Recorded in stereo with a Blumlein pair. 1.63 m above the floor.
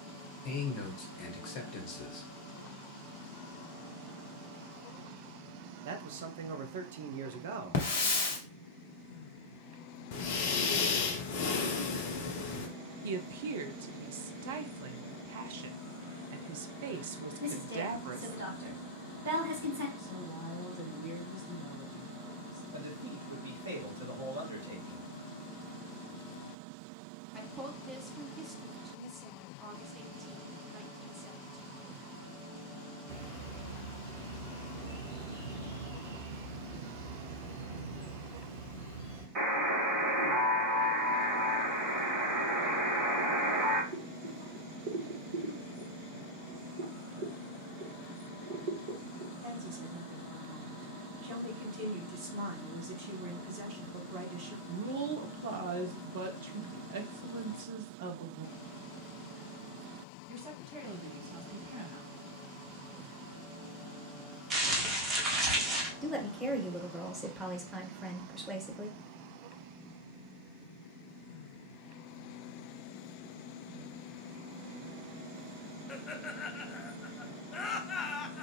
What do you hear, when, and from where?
0.5 s a man speaking: 45° left, 1.3 m
5.8 s a man speaking: 55° right, 0.7 m
7.7 s a hiss: 60° left, 1.0 m
10.1 s breathing: 50° left, 0.7 m
13.0 s a woman speaking: 55° right, 0.5 m
17.4 s a woman speaking: 70° right, 2.5 m
20.0 s a woman speaking: 10° left, 1.6 m
22.7 s a man speaking: 70° right, 2 m
27.3 s a woman speaking: 15° right, 1.1 m
33.1 s a bird: 60° right, 2 m
39.4 s a buzzer: 35° right, 1.8 m
43.9 s boiling: 55° right, 1.2 m
49.4 s a woman speaking: 40° right, 1.5 m
54.7 s a woman speaking: 55° right, 1.0 m
60.3 s a woman speaking: 45° right, 2.0 m
64.5 s crumpling: 20° right, 1.3 m
66.0 s a woman speaking: 10° right, 1.4 m
75.9 s laughter: 25° left, 0.8 m